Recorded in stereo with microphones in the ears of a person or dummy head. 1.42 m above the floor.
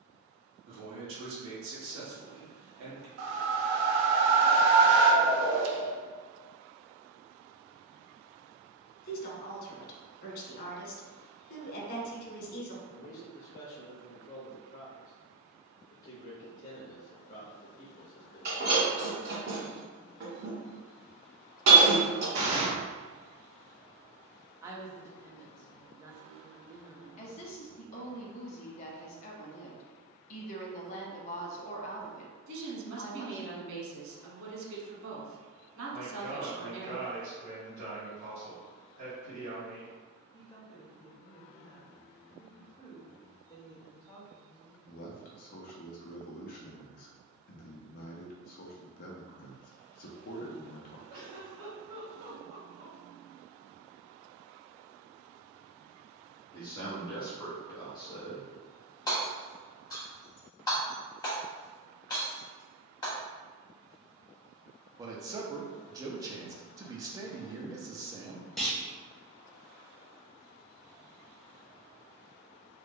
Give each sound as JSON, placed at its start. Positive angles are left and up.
{"t": 0.7, "sound": "a man speaking", "side_deg": -60, "distance_m": 1.4}
{"t": 3.2, "sound": "a whoosh", "side_deg": -75, "distance_m": 0.8}
{"t": 9.0, "sound": "a woman speaking", "side_deg": 50, "distance_m": 1.0}
{"t": 12.9, "sound": "a man speaking", "side_deg": 40, "distance_m": 0.7}
{"t": 18.4, "sound": "breaking glass", "side_deg": -60, "distance_m": 1.7}
{"t": 22.4, "sound": "tearing paper", "side_deg": -60, "distance_m": 1.6}
{"t": 24.6, "sound": "a woman speaking", "side_deg": -15, "distance_m": 0.7}
{"t": 27.2, "sound": "a woman speaking", "side_deg": 40, "distance_m": 0.8}
{"t": 32.5, "sound": "a woman speaking", "side_deg": -80, "distance_m": 1.6}
{"t": 35.9, "sound": "a man speaking", "side_deg": -45, "distance_m": 2.0}
{"t": 40.3, "sound": "a woman speaking", "side_deg": 30, "distance_m": 1.1}
{"t": 44.9, "sound": "a man speaking", "side_deg": 55, "distance_m": 0.6}
{"t": 51.1, "sound": "a giggle", "side_deg": -30, "distance_m": 1.6}
{"t": 56.5, "sound": "a man speaking", "side_deg": 25, "distance_m": 0.9}
{"t": 59.1, "sound": "hammering", "side_deg": 25, "distance_m": 1.5}
{"t": 65.0, "sound": "a man speaking", "side_deg": -15, "distance_m": 0.5}
{"t": 68.6, "sound": "a clunk", "side_deg": 0, "distance_m": 0.5}